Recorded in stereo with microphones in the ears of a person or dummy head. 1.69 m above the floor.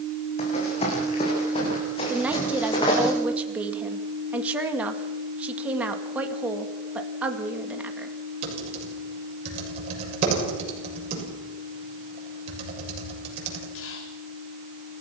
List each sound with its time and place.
0.4 s running footsteps: 35° left (ahead or behind), 7 m; by 3.1 s 25° left (ahead or behind), 9 m
2.1 s a woman speaking: 15° right (ahead or behind), 2.0 m
8.4 s typing on a keyboard: 45° right (ahead or behind), 7 m
13.8 s whispering: 75° left (ahead or behind), 4 m